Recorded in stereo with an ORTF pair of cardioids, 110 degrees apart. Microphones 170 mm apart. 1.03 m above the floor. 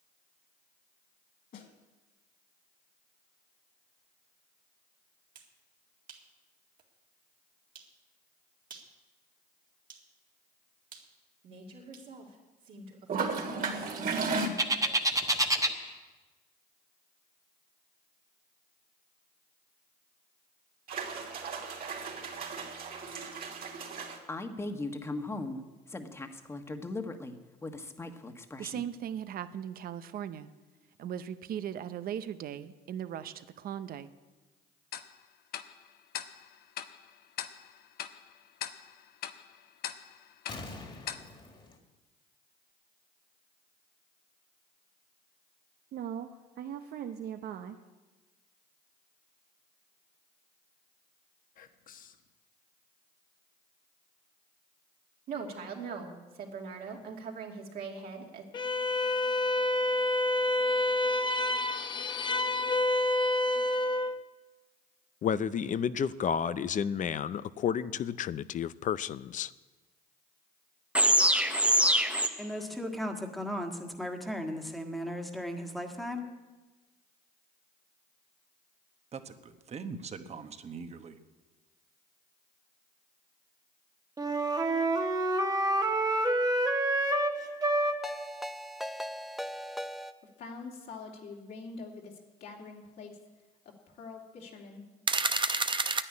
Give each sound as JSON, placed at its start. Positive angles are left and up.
{"t": 1.5, "sound": "a snare drum", "azimuth_deg": 65, "distance_m": 2.0}
{"t": 5.3, "sound": "a finger snap", "azimuth_deg": -55, "distance_m": 2.0}
{"t": 11.4, "sound": "a woman speaking", "azimuth_deg": -70, "distance_m": 2.5}
{"t": 13.1, "sound": "a toilet flushing", "azimuth_deg": -55, "distance_m": 1.9}
{"t": 14.6, "sound": "a bird", "azimuth_deg": -20, "distance_m": 1.0}
{"t": 20.9, "sound": "a splash", "azimuth_deg": -55, "distance_m": 2.5}
{"t": 24.3, "sound": "a woman speaking", "azimuth_deg": 15, "distance_m": 1.4}
{"t": 28.6, "sound": "a woman speaking", "azimuth_deg": -65, "distance_m": 0.8}
{"t": 34.9, "sound": "ticking", "azimuth_deg": 65, "distance_m": 0.9}
{"t": 40.5, "sound": "an explosion", "azimuth_deg": 30, "distance_m": 2.0}
{"t": 45.9, "sound": "a woman speaking", "azimuth_deg": -70, "distance_m": 0.9}
{"t": 51.5, "sound": "whispering", "azimuth_deg": 55, "distance_m": 1.5}
{"t": 55.3, "sound": "a woman speaking", "azimuth_deg": -65, "distance_m": 2.5}
{"t": 58.5, "sound": "a violin", "azimuth_deg": 25, "distance_m": 0.6}
{"t": 65.2, "sound": "a man speaking", "azimuth_deg": 50, "distance_m": 0.5}
{"t": 71.0, "sound": "an alarm", "azimuth_deg": -10, "distance_m": 0.8}
{"t": 72.4, "sound": "a woman speaking", "azimuth_deg": 0, "distance_m": 1.6}
{"t": 79.1, "sound": "a man speaking", "azimuth_deg": -40, "distance_m": 1.1}
{"t": 84.2, "sound": "a flute", "azimuth_deg": -20, "distance_m": 1.2}
{"t": 88.0, "sound": "a ringtone", "azimuth_deg": 0, "distance_m": 0.6}
{"t": 90.2, "sound": "a woman speaking", "azimuth_deg": 65, "distance_m": 2.5}
{"t": 95.1, "sound": "a camera shutter", "azimuth_deg": -30, "distance_m": 0.6}